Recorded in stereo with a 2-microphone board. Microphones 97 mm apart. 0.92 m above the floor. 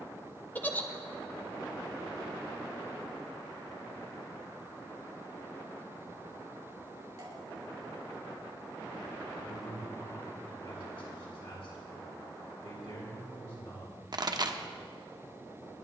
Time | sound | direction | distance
0.6 | a giggle | 20° left (ahead or behind) | 1.1 m
7.2 | dripping | 40° right (ahead or behind) | 5.5 m
9.4 | a man speaking | 65° left (ahead or behind) | 7 m
14.1 | a pop | 50° right (ahead or behind) | 1.1 m